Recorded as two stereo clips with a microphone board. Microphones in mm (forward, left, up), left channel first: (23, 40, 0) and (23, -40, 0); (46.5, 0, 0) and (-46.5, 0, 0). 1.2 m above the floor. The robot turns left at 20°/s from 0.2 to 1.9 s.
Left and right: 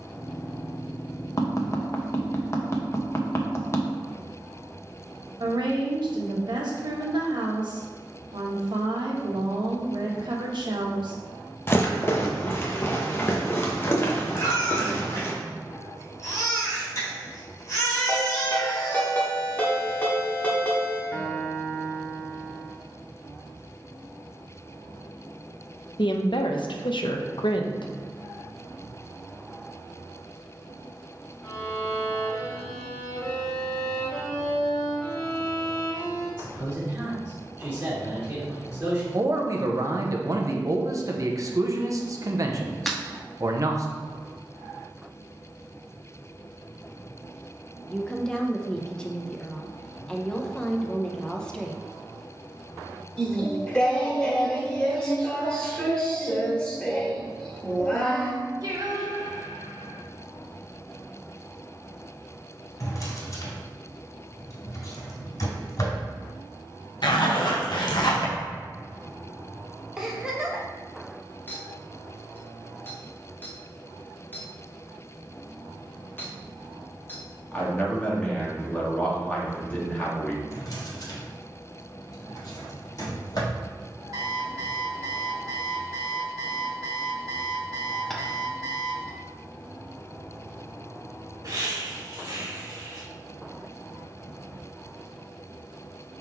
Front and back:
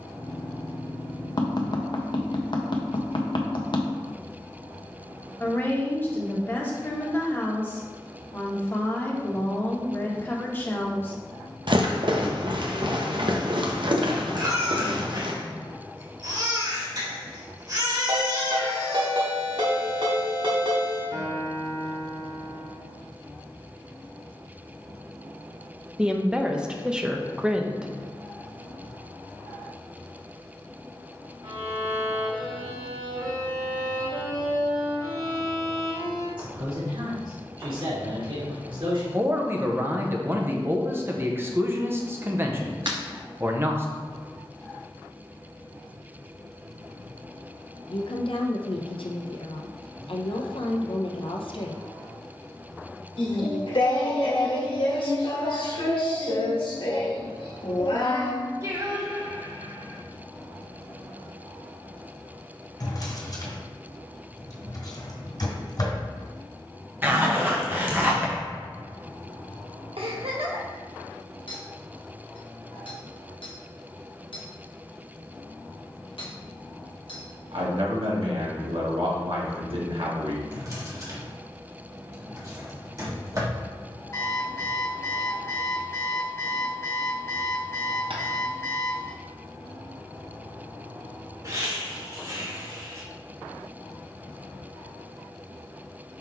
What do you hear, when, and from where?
1.4 s tapping: 45° left, 0.8 m; by 3.9 s 35° left, 0.8 m
5.4 s a woman speaking: 70° right, 1.4 m
11.7 s a rattle: 150° left, 0.9 m
14.3 s a baby crying: 140° left, 2.5 m
18.1 s a ringtone: 155° left, 1.5 m
21.1 s a guitar: 155° left, 1.7 m
26.0 s a woman speaking: 100° left, 0.7 m
31.4 s a violin: 145° left, 2.5 m
36.4 s a man speaking: 160° right, 2.5 m
39.1 s a man speaking: 120° right, 0.9 m
42.9 s breaking glass: straight behind, 0.8 m
47.9 s a woman speaking: 10° left, 0.9 m
53.2 s singing: 15° left, 1.5 m
58.6 s singing: 125° right, 1.5 m
62.8 s a drawer: 45° left, 2.5 m
67.0 s a zipper: 110° left, 1.0 m
70.0 s a giggle: 170° right, 1.1 m
71.5 s a clink: 25° left, 1.1 m
77.5 s a man speaking: 165° left, 1.7 m
80.5 s a drawer: 130° left, 1.5 m
84.1 s an alarm clock: 55° right, 1.9 m
88.1 s tapping: 175° left, 1.0 m
91.4 s laughter: 135° right, 1.9 m